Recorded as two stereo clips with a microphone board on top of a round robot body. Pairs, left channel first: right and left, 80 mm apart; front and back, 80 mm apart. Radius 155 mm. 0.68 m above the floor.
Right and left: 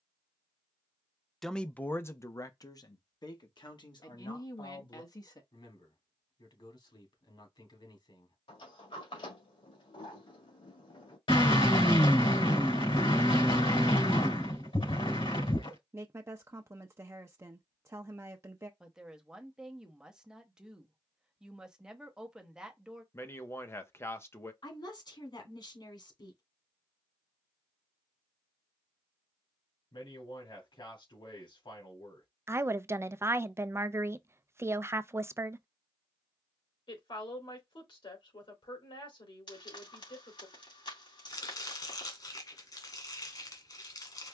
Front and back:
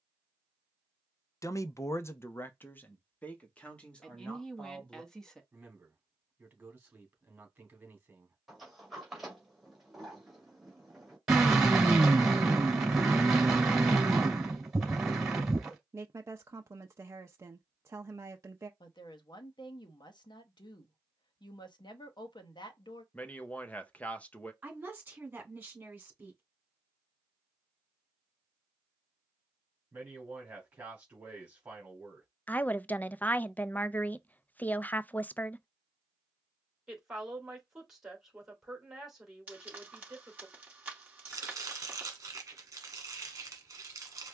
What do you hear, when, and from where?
1.4 s a man speaking: 5° right, 0.7 m; by 5.0 s 80° right, 2 m
4.0 s a woman speaking: 80° right, 1.6 m
5.5 s a man speaking: 110° right, 2.5 m
8.5 s a sliding door: 90° right, 1.9 m
11.3 s a drill: 95° right, 3 m
15.9 s a woman speaking: 135° left, 0.7 m
18.8 s a woman speaking: 10° left, 1.1 m
23.1 s a man speaking: 60° right, 1.1 m
24.6 s a woman speaking: 110° right, 2.5 m
29.9 s a man speaking: 110° right, 2.5 m
32.5 s a woman speaking: 55° left, 0.6 m
36.9 s a woman speaking: 95° right, 3 m
39.5 s frying: 105° right, 3 m
41.3 s chopping: 130° right, 1.5 m